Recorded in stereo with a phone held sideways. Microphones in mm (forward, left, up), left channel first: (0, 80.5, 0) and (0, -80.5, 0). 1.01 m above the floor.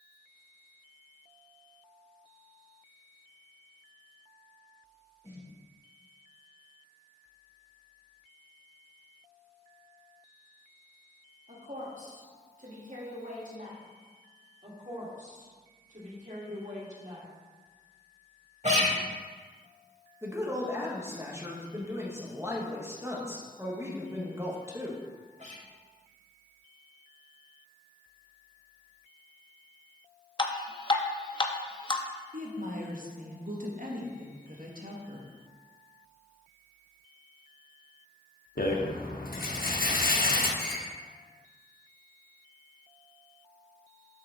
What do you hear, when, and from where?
5.2 s a snare drum: 20° left (ahead or behind), 1.8 m
11.5 s a woman speaking: 50° right (ahead or behind), 1.8 m
14.6 s a woman speaking: 45° right (ahead or behind), 2.5 m
18.6 s a guitar: 45° right (ahead or behind), 1.2 m
20.2 s a woman speaking: 15° right (ahead or behind), 1.3 m
25.4 s a guitar: 50° right (ahead or behind), 1.1 m
30.4 s dripping: 30° left (ahead or behind), 0.6 m
32.3 s a woman speaking: 55° right (ahead or behind), 1.1 m
38.6 s a rattle: 65° left (ahead or behind), 0.8 m
40.6 s a clink: 80° left, 2.5 m